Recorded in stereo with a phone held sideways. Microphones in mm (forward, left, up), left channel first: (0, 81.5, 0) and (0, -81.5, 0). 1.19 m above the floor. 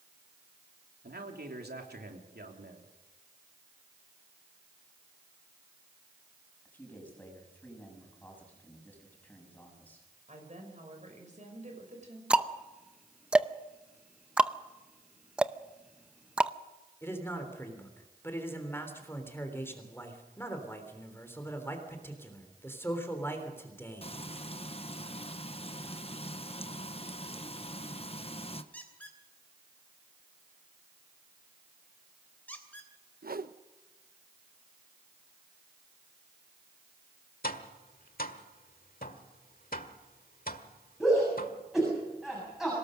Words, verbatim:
An alligator is after him, young men. A few days later, three men were closeted in the district attorney's office. I then, however, examined it with attention. It is not a pretty book, but it is a masterful interrogation of life, not of life universal, but of life particular, the social life of today.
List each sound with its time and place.
1.0 s a man speaking: 80° right, 3 m
6.7 s a man speaking: 10° left (ahead or behind), 6.5 m
10.3 s a woman speaking: 45° right (ahead or behind), 6 m
12.3 s ticking: 5° right (ahead or behind), 0.6 m
17.0 s a man speaking: 15° left (ahead or behind), 3.5 m
24.0 s frying: 35° left (ahead or behind), 1.1 m
28.7 s a squeak: 10° left (ahead or behind), 3 m
33.2 s a whoosh: 65° right (ahead or behind), 0.7 m
37.4 s tapping: 65° left (ahead or behind), 1.5 m
41.0 s a shout: centre (ahead or behind), 7.5 m